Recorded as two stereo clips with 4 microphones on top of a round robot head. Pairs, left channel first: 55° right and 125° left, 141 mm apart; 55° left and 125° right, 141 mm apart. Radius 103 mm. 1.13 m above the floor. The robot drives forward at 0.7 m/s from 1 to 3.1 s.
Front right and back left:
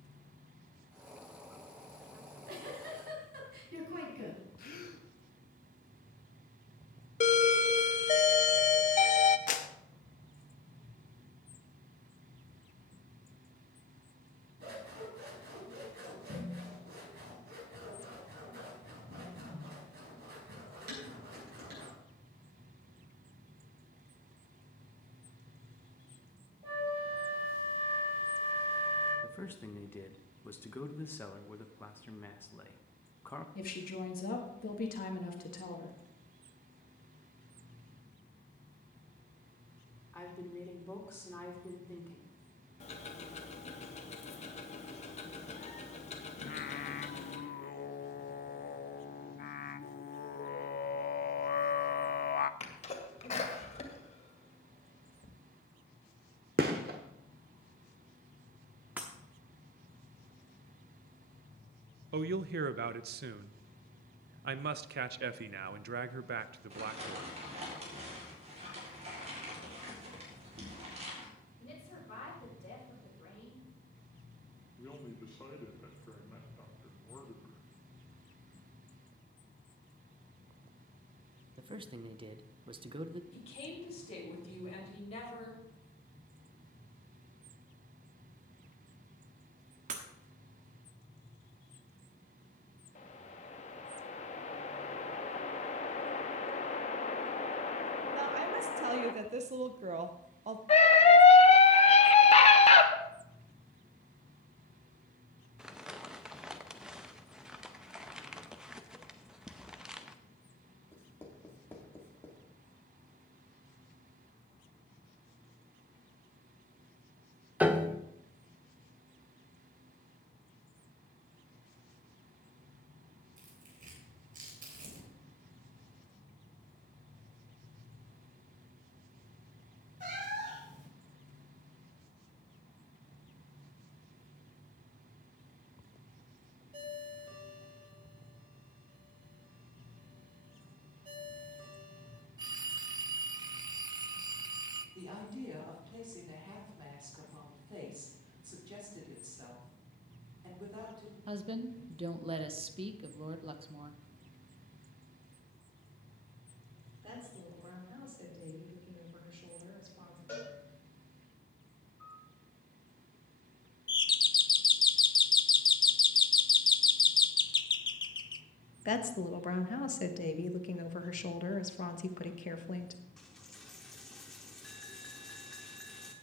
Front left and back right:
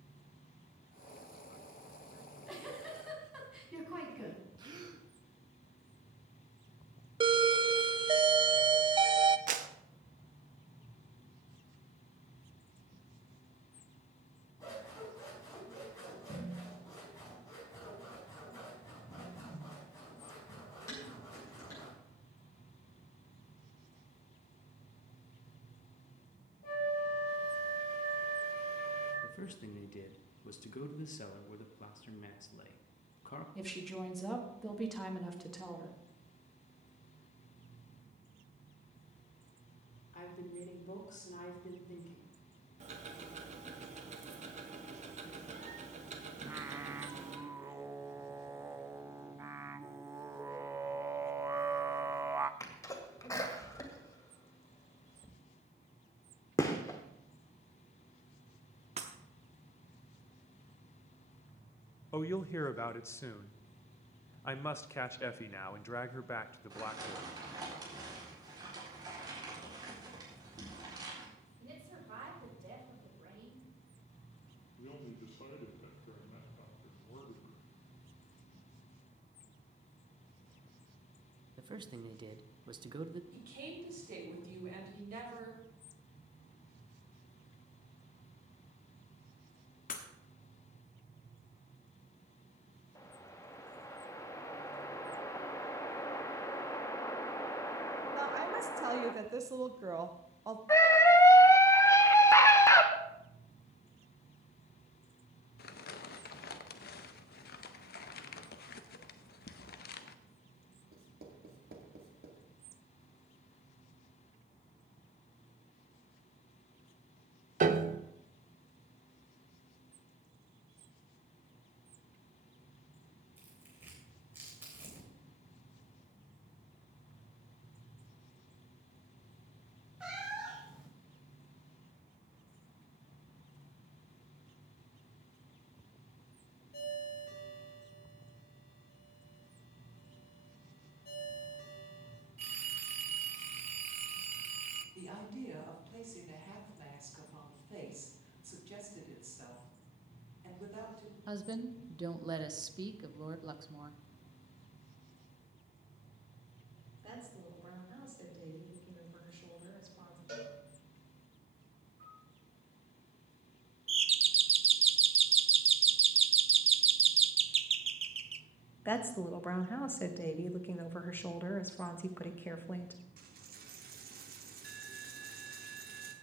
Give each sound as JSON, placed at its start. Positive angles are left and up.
{"t": 2.2, "sound": "a giggle", "azimuth_deg": 145, "distance_m": 3.5}
{"t": 4.6, "sound": "a gasp", "azimuth_deg": -65, "distance_m": 1.6}
{"t": 7.2, "sound": "a doorbell", "azimuth_deg": -75, "distance_m": 0.8}
{"t": 9.5, "sound": "a clap", "azimuth_deg": -90, "distance_m": 0.7}
{"t": 14.6, "sound": "scissors", "azimuth_deg": 125, "distance_m": 5.5}
{"t": 20.9, "sound": "dishes clattering", "azimuth_deg": 125, "distance_m": 7.0}
{"t": 26.6, "sound": "a flute", "azimuth_deg": 75, "distance_m": 7.5}
{"t": 29.2, "sound": "a man speaking", "azimuth_deg": 20, "distance_m": 0.9}
{"t": 33.5, "sound": "a woman speaking", "azimuth_deg": -35, "distance_m": 1.6}
{"t": 40.1, "sound": "a woman speaking", "azimuth_deg": 30, "distance_m": 2.5}
{"t": 42.8, "sound": "ticking", "azimuth_deg": -95, "distance_m": 1.8}
{"t": 46.4, "sound": "singing", "azimuth_deg": -55, "distance_m": 0.6}
{"t": 52.6, "sound": "a sneeze", "azimuth_deg": -15, "distance_m": 2.5}
{"t": 56.6, "sound": "a gunshot", "azimuth_deg": 120, "distance_m": 0.9}
{"t": 59.0, "sound": "breaking glass", "azimuth_deg": -160, "distance_m": 0.7}
{"t": 62.1, "sound": "a man speaking", "azimuth_deg": 130, "distance_m": 0.5}
{"t": 66.7, "sound": "crumpling", "azimuth_deg": 170, "distance_m": 4.0}
{"t": 71.6, "sound": "a woman speaking", "azimuth_deg": -105, "distance_m": 6.5}
{"t": 74.8, "sound": "a man speaking", "azimuth_deg": 25, "distance_m": 2.0}
{"t": 81.6, "sound": "a man speaking", "azimuth_deg": 180, "distance_m": 0.7}
{"t": 83.3, "sound": "a woman speaking", "azimuth_deg": -105, "distance_m": 5.5}
{"t": 89.9, "sound": "breaking glass", "azimuth_deg": 85, "distance_m": 1.3}
{"t": 93.0, "sound": "a whoosh", "azimuth_deg": -15, "distance_m": 0.7}
{"t": 98.1, "sound": "a woman speaking", "azimuth_deg": 165, "distance_m": 0.6}
{"t": 100.7, "sound": "a scream", "azimuth_deg": -15, "distance_m": 1.5}
{"t": 105.6, "sound": "crumpling", "azimuth_deg": 40, "distance_m": 0.6}
{"t": 110.9, "sound": "writing", "azimuth_deg": -130, "distance_m": 2.0}
{"t": 117.6, "sound": "a piano", "azimuth_deg": -155, "distance_m": 0.9}
{"t": 123.4, "sound": "tearing paper", "azimuth_deg": 160, "distance_m": 4.0}
{"t": 130.0, "sound": "a cat meowing", "azimuth_deg": 150, "distance_m": 1.1}
{"t": 136.7, "sound": "a ringtone", "azimuth_deg": 70, "distance_m": 3.0}
{"t": 142.4, "sound": "a phone ringing", "azimuth_deg": -170, "distance_m": 0.6}
{"t": 144.9, "sound": "a woman speaking", "azimuth_deg": -175, "distance_m": 3.0}
{"t": 151.3, "sound": "a woman speaking", "azimuth_deg": 175, "distance_m": 1.0}
{"t": 157.0, "sound": "a woman speaking", "azimuth_deg": 180, "distance_m": 4.0}
{"t": 160.3, "sound": "a cowbell", "azimuth_deg": -130, "distance_m": 4.5}
{"t": 162.0, "sound": "a piano", "azimuth_deg": -140, "distance_m": 8.0}
{"t": 163.9, "sound": "a doorbell", "azimuth_deg": -105, "distance_m": 0.6}
{"t": 168.8, "sound": "a woman speaking", "azimuth_deg": -20, "distance_m": 1.2}
{"t": 173.2, "sound": "a dropped coin", "azimuth_deg": -140, "distance_m": 0.9}